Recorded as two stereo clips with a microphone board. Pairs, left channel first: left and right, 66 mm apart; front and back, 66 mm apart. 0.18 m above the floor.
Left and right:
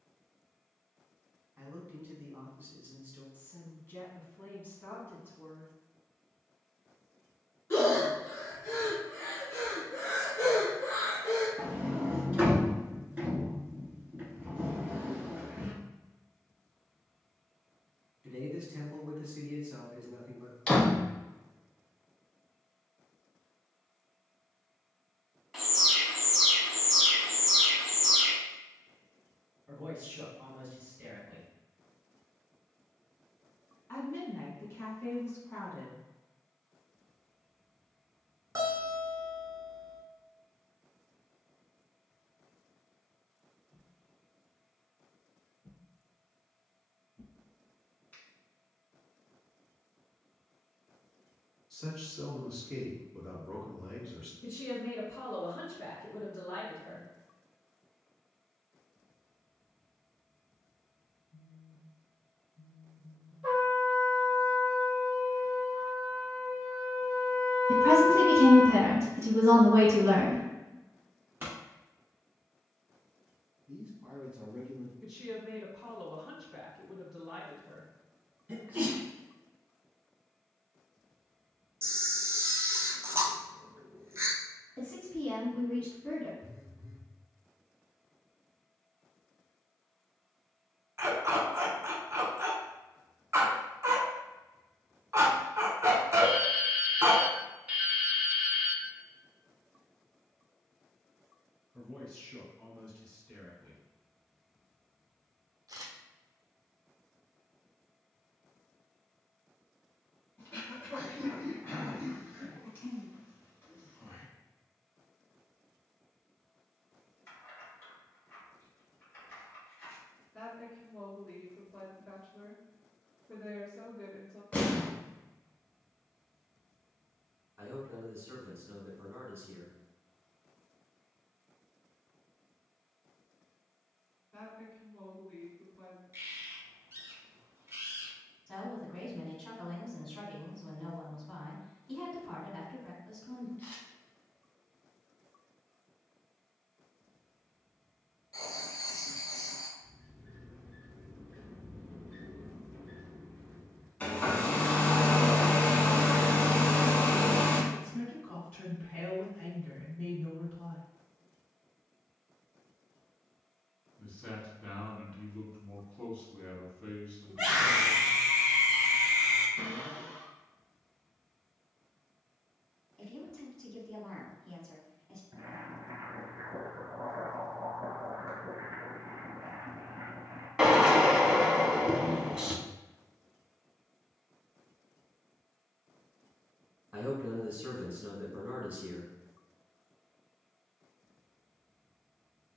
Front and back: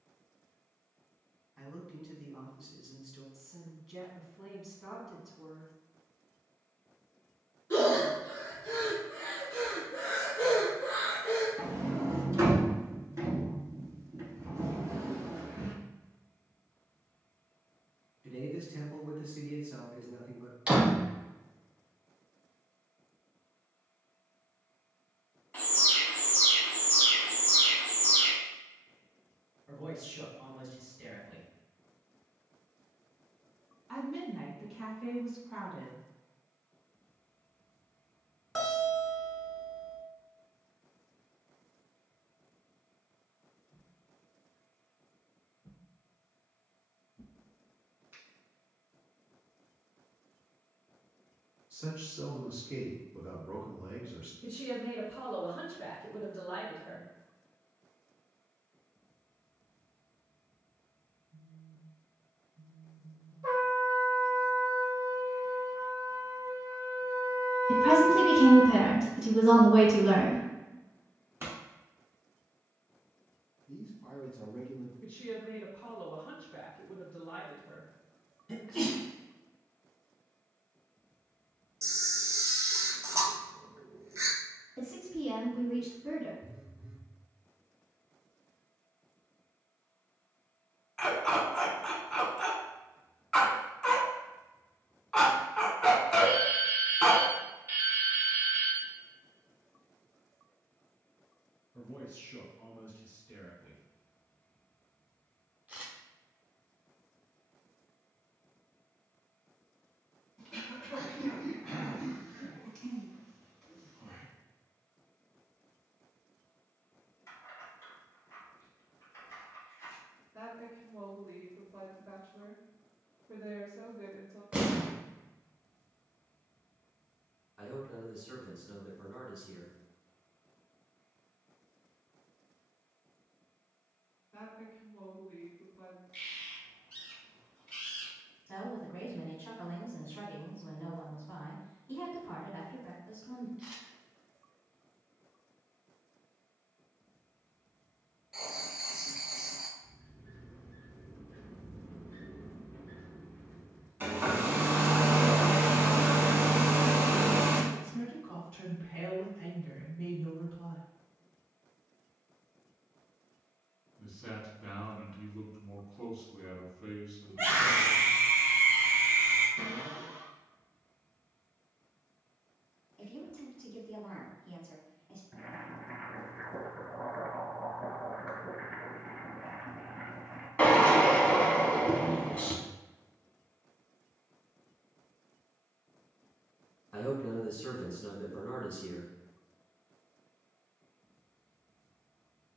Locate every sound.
1.6 s a man speaking: 105° right, 1.4 m
3.3 s a woman speaking: 95° left, 1.1 m
7.7 s breathing: 45° left, 1.7 m
11.6 s a sliding door: 150° right, 1.0 m
18.2 s a man speaking: 145° right, 1.1 m
20.7 s a door slam: 135° left, 0.8 m
25.5 s an alarm: straight ahead, 0.7 m
29.7 s a man speaking: 105° right, 1.5 m
33.9 s a woman speaking: 95° left, 1.4 m
38.5 s a guitar: 90° right, 1.4 m
43.7 s a whoosh: 25° left, 0.8 m
48.1 s a finger snap: 140° left, 1.1 m
51.7 s a man speaking: 160° left, 1.7 m
54.4 s a woman speaking: 60° left, 1.8 m
61.3 s a phone buzzing: 155° right, 2.0 m
63.4 s a trumpet: 170° right, 1.4 m
67.7 s a woman speaking: 105° right, 1.7 m
71.4 s a pop: 140° right, 1.2 m
73.7 s a man speaking: 50° right, 1.0 m
75.0 s a woman speaking: 10° right, 1.1 m
78.5 s a sneeze: 85° right, 1.2 m
81.8 s a camera shutter: 140° right, 0.6 m
84.8 s a woman speaking: 100° left, 1.0 m
86.4 s a phone buzzing: 110° right, 0.6 m
91.0 s a dog barking: 80° right, 0.7 m
96.2 s dripping: 150° right, 0.8 m
101.7 s a man speaking: 30° left, 1.7 m
105.7 s a camera shutter: 115° right, 1.1 m
110.4 s throat clearing: 75° left, 1.5 m
117.3 s keys jangling: 40° left, 2.0 m
120.3 s a woman speaking: 175° left, 1.6 m
124.5 s an explosion: 130° left, 0.8 m
127.6 s a man speaking: 110° right, 1.3 m
134.3 s a woman speaking: 40° left, 1.6 m
136.1 s a bird: 65° right, 1.0 m
138.5 s a woman speaking: 20° left, 1.8 m
143.6 s a camera shutter: 120° left, 1.0 m
148.3 s writing: 100° left, 0.5 m
149.8 s a sliding door: 20° left, 1.3 m
154.0 s a hair dryer: 140° left, 0.7 m
157.7 s a woman speaking: 60° left, 1.8 m
164.0 s a man speaking: 90° left, 1.1 m
167.3 s a scream: 160° right, 1.6 m
169.6 s a cupboard door: 145° left, 0.9 m
173.0 s a woman speaking: 30° left, 1.0 m
175.3 s boiling: 115° right, 1.4 m
180.6 s a drill: 25° right, 0.5 m
186.9 s a man speaking: 50° right, 1.1 m